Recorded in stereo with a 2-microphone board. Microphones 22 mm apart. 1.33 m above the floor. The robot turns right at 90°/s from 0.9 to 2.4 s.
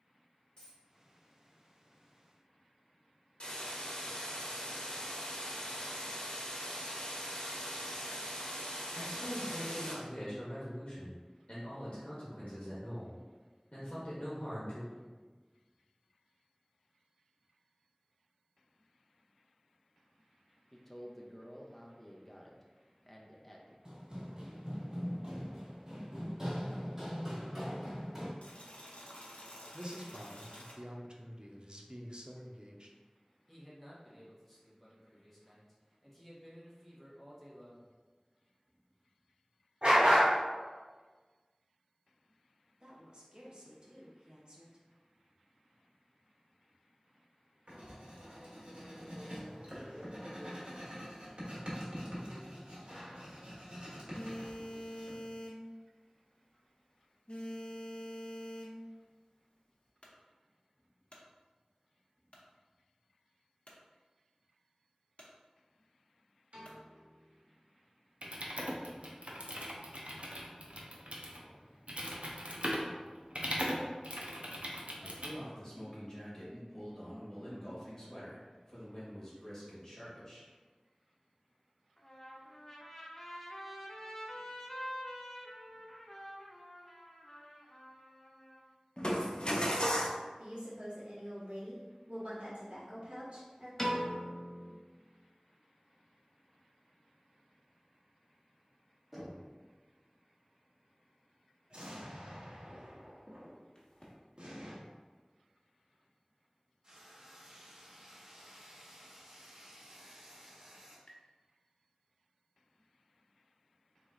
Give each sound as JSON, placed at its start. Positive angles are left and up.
{"t": 0.6, "sound": "a dropped coin", "side_deg": 45, "distance_m": 1.3}
{"t": 3.4, "sound": "a hiss", "side_deg": 50, "distance_m": 1.0}
{"t": 8.9, "sound": "a man speaking", "side_deg": 50, "distance_m": 1.0}
{"t": 20.7, "sound": "a man speaking", "side_deg": 5, "distance_m": 0.7}
{"t": 23.9, "sound": "running footsteps", "side_deg": -35, "distance_m": 1.6}
{"t": 28.4, "sound": "boiling", "side_deg": 70, "distance_m": 0.7}
{"t": 29.7, "sound": "a man speaking", "side_deg": -40, "distance_m": 0.5}
{"t": 33.5, "sound": "a man speaking", "side_deg": 0, "distance_m": 1.3}
{"t": 39.8, "sound": "a dog barking", "side_deg": -55, "distance_m": 1.8}
{"t": 42.8, "sound": "a woman speaking", "side_deg": -45, "distance_m": 1.1}
{"t": 47.7, "sound": "writing", "side_deg": -55, "distance_m": 1.4}
{"t": 54.1, "sound": "a phone buzzing", "side_deg": 50, "distance_m": 0.5}
{"t": 60.0, "sound": "a clunk", "side_deg": 60, "distance_m": 0.7}
{"t": 66.5, "sound": "a piano", "side_deg": -70, "distance_m": 1.6}
{"t": 68.2, "sound": "typing on a keyboard", "side_deg": -70, "distance_m": 0.6}
{"t": 75.0, "sound": "a man speaking", "side_deg": 20, "distance_m": 1.9}
{"t": 82.0, "sound": "a trumpet", "side_deg": 20, "distance_m": 0.6}
{"t": 89.0, "sound": "crushing", "side_deg": 50, "distance_m": 0.5}
{"t": 90.4, "sound": "a woman speaking", "side_deg": -75, "distance_m": 1.4}
{"t": 93.8, "sound": "a piano", "side_deg": 25, "distance_m": 0.7}
{"t": 99.1, "sound": "knocking", "side_deg": -10, "distance_m": 1.5}
{"t": 101.7, "sound": "an explosion", "side_deg": -55, "distance_m": 1.0}
{"t": 103.8, "sound": "a crack", "side_deg": 40, "distance_m": 1.0}
{"t": 106.8, "sound": "frying", "side_deg": -40, "distance_m": 1.2}
{"t": 111.1, "sound": "tapping", "side_deg": 65, "distance_m": 0.6}